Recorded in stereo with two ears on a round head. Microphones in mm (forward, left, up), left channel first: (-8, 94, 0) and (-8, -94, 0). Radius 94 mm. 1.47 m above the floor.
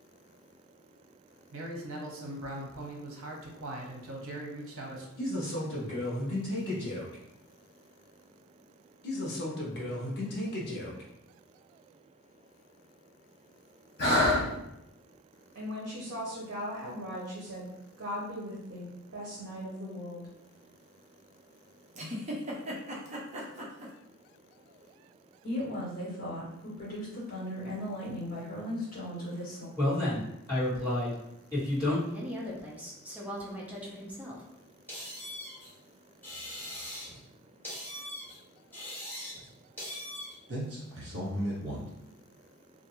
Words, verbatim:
Mary's nettlesome brown pony was hard to quiet until Jerry reached out his... She's the sort of girl who can take a joke. She's the sort of girl who can take a joke. And when she saw Sir Galahad ride, she said, God be with thee, best knight of the world. He it was, they thought, who produced the thunder and the lightning by hurling stones with his sword. Well then, I replied, if you don't... In any other place, Sir Walter might judge for himself. Thence I saw him at once.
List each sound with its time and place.
1.5 s a man speaking: 70° right (ahead or behind), 0.8 m
5.2 s a man speaking: 60° left (ahead or behind), 1.4 m
9.0 s a man speaking: 50° left (ahead or behind), 0.9 m
14.0 s breathing: 50° left (ahead or behind), 0.9 m
15.6 s a woman speaking: 60° right (ahead or behind), 0.8 m
21.9 s a giggle: 35° right (ahead or behind), 0.6 m
25.4 s a woman speaking: 45° left (ahead or behind), 1.5 m
29.8 s a man speaking: 15° left (ahead or behind), 1.8 m
32.1 s a woman speaking: 10° right (ahead or behind), 0.7 m
34.9 s a squeak: 10° left (ahead or behind), 1.2 m
40.5 s a man speaking: 55° right (ahead or behind), 1.4 m